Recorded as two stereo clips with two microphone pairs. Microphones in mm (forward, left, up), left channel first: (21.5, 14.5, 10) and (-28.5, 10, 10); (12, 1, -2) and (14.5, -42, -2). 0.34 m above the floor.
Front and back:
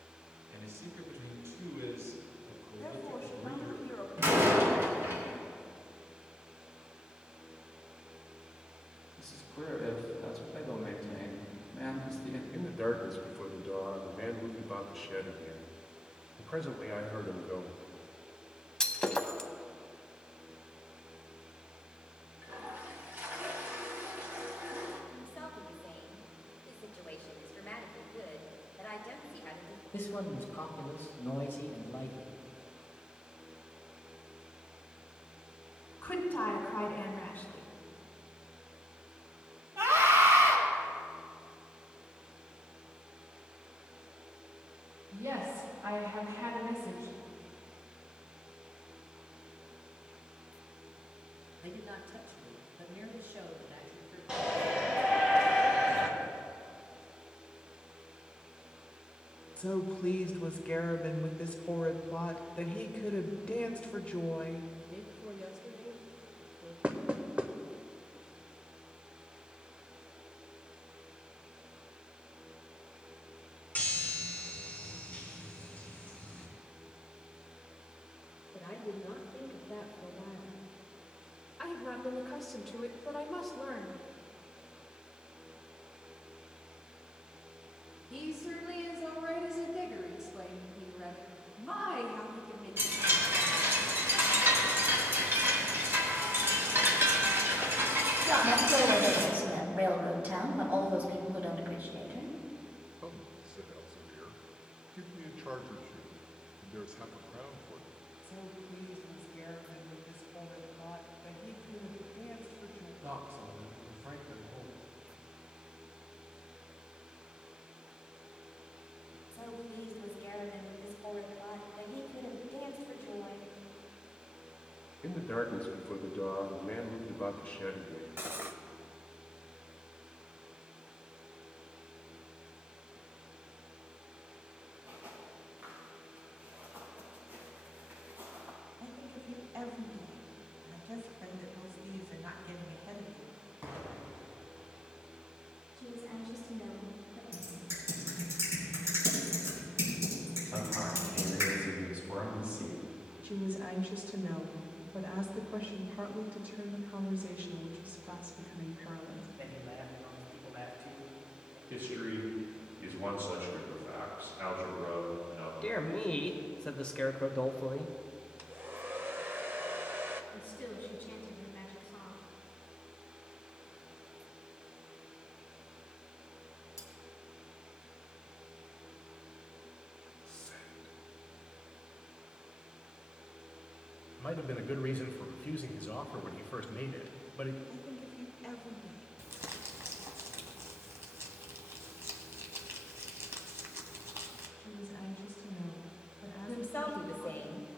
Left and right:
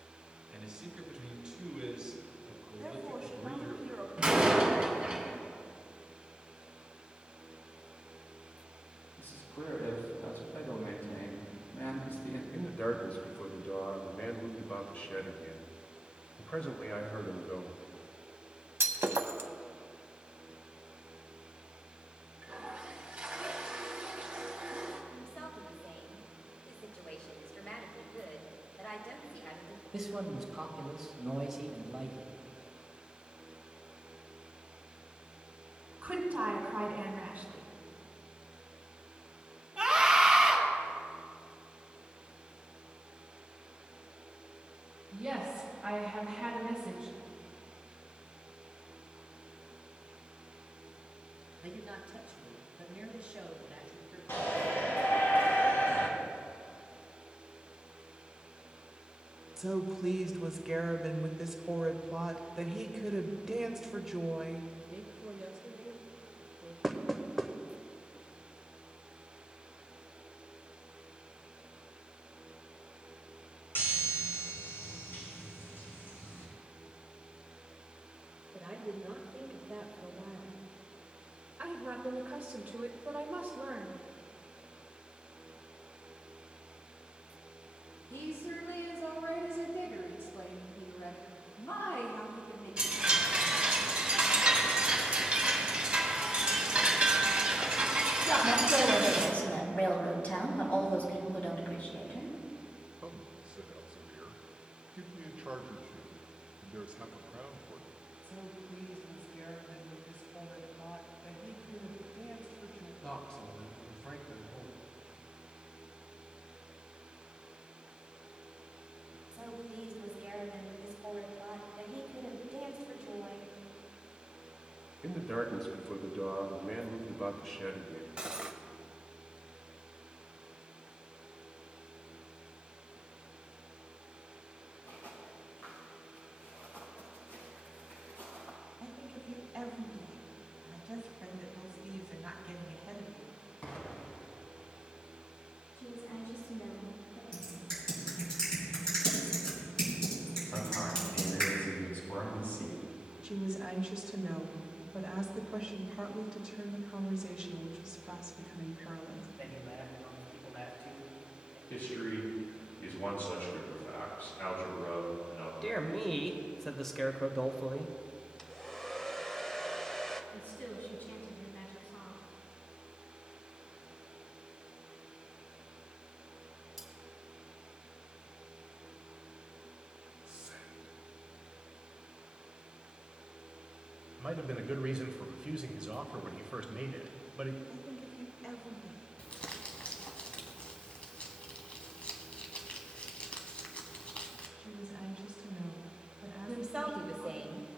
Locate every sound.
0.5 s a man speaking: 160° right, 3.5 m
2.8 s a woman speaking: 15° right, 1.9 m
4.2 s a door slam: 155° right, 2.5 m
9.2 s a man speaking: 85° left, 2.5 m
12.5 s a man speaking: 100° left, 1.2 m
18.8 s breaking glass: 70° right, 0.7 m
22.4 s a toilet flushing: 140° right, 2 m
25.1 s a woman speaking: 45° left, 1.8 m
29.9 s a man speaking: 10° right, 1.4 m
36.0 s a woman speaking: 40° right, 2 m
39.8 s a scream: 165° right, 3 m
45.1 s a woman speaking: 165° right, 4 m
51.6 s a man speaking: 140° right, 2 m
54.3 s a shout: 115° left, 3 m
59.6 s a woman speaking: 15° right, 0.9 m
64.8 s a woman speaking: 120° right, 0.9 m
66.8 s knocking: straight behind, 0.6 m
73.8 s a chime: 60° left, 3 m
78.5 s a woman speaking: 40° right, 1.1 m
81.6 s a woman speaking: 80° right, 1.0 m
88.1 s a woman speaking: 100° left, 3.5 m
92.8 s a chime: 150° right, 1.8 m
98.3 s a woman speaking: 140° left, 2.5 m
103.0 s a man speaking: 120° right, 1.0 m
108.2 s a woman speaking: 40° left, 1.9 m
113.0 s a man speaking: 155° left, 1.8 m
119.3 s a woman speaking: 20° right, 1.9 m
125.0 s a man speaking: 15° left, 1.2 m
128.2 s cutlery clinking: 145° right, 0.6 m
134.9 s footsteps: 130° left, 4.5 m
138.8 s a woman speaking: 145° right, 2.5 m
143.6 s an explosion: 150° left, 2.5 m
145.8 s a woman speaking: 100° left, 3.5 m
147.3 s typing on a keyboard: 170° left, 4 m
150.5 s a man speaking: 125° left, 2.5 m
153.2 s a woman speaking: 150° right, 1.7 m
159.4 s a man speaking: 155° left, 4 m
161.7 s a man speaking: 140° left, 4.5 m
165.6 s a man speaking: 25° left, 0.9 m
168.4 s a hair dryer: 170° left, 0.7 m
170.3 s a woman speaking: 45° left, 2 m
176.8 s cutlery clinking: straight ahead, 1.7 m
180.2 s whispering: 40° right, 1.0 m
184.2 s a man speaking: 30° right, 1.0 m
187.7 s a woman speaking: 60° left, 1.1 m
189.2 s crumpling: 155° left, 1.0 m
194.6 s a woman speaking: 25° right, 2 m
196.5 s a woman speaking: 25° right, 1.2 m